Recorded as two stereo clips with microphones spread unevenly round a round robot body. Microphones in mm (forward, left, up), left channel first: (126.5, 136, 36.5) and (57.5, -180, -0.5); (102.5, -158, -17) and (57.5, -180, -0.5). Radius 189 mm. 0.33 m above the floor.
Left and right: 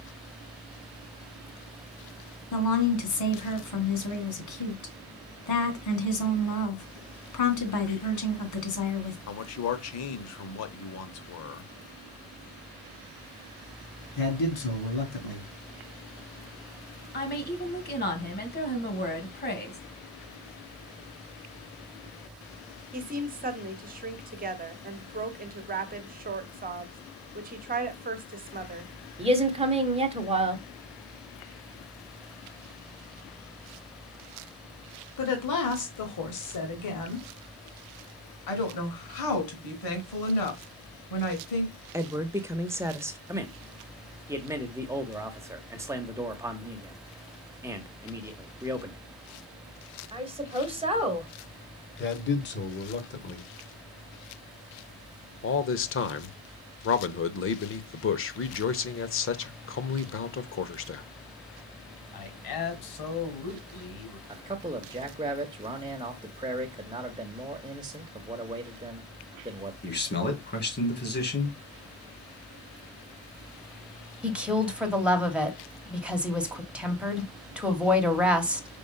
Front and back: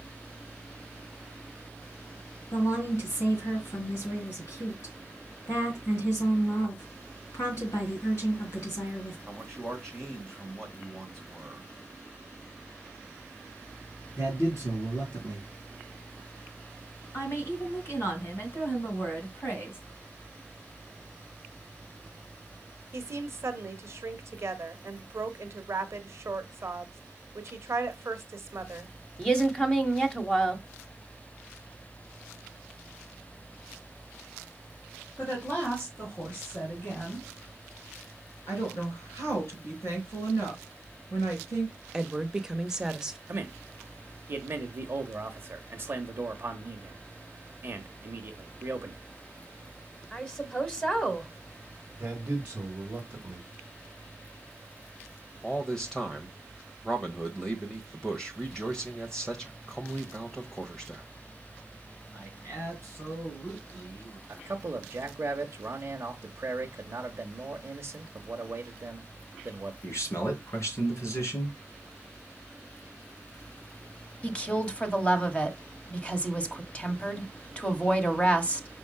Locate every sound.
2.5 s a woman speaking: 45° left, 3.5 m
9.3 s a man speaking: 75° left, 1.0 m
14.2 s a man speaking: 75° left, 4 m
17.1 s a woman speaking: 15° left, 3 m
22.9 s a woman speaking: 135° right, 1.2 m
29.2 s a woman speaking: 35° right, 1.6 m
35.2 s a woman speaking: 65° left, 1.8 m
38.5 s a woman speaking: 65° left, 3.5 m
41.9 s a woman speaking: 45° right, 0.9 m
43.3 s a man speaking: 150° right, 0.9 m
50.1 s a woman speaking: 35° right, 2.5 m
52.0 s a man speaking: 120° left, 1.1 m
55.4 s a man speaking: 55° left, 0.9 m
62.1 s a man speaking: 70° left, 2.5 m
64.3 s a man speaking: 140° right, 0.9 m
69.8 s a man speaking: 15° left, 3.5 m
74.2 s a woman speaking: 20° right, 2 m